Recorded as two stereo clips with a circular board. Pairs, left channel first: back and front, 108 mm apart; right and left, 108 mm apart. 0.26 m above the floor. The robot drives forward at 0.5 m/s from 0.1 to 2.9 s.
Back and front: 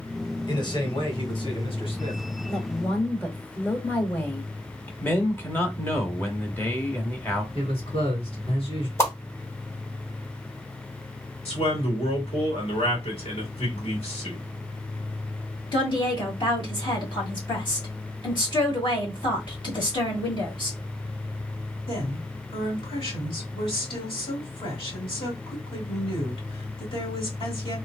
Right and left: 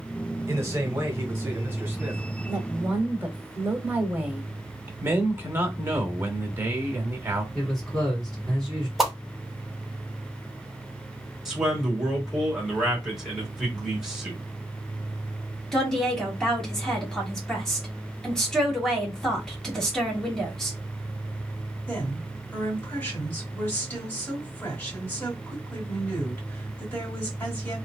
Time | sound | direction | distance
0.5 | a man speaking | 145° left | 1.5 m
2.5 | a woman speaking | 110° left | 0.9 m
5.0 | a man speaking | 130° left | 1.0 m
7.5 | a man speaking | 175° right | 2.5 m
9.0 | a whoosh | 175° left | 1.5 m
11.4 | a man speaking | 175° left | 2.5 m
15.7 | a woman speaking | 170° right | 2.0 m
21.9 | a woman speaking | 160° right | 3 m